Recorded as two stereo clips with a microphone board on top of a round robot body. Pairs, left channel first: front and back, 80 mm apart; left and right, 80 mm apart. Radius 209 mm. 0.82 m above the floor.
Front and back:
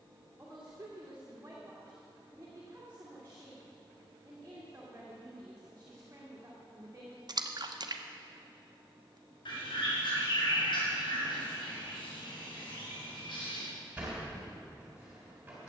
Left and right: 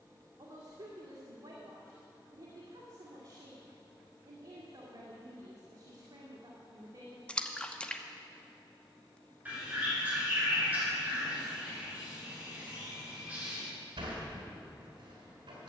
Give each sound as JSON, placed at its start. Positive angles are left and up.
{"t": 0.4, "sound": "a woman speaking", "azimuth_deg": -115, "distance_m": 2.0}
{"t": 7.3, "sound": "a splash", "azimuth_deg": 165, "distance_m": 1.1}
{"t": 9.4, "sound": "a bird", "azimuth_deg": -20, "distance_m": 4.5}
{"t": 14.0, "sound": "a sliding door", "azimuth_deg": -105, "distance_m": 3.5}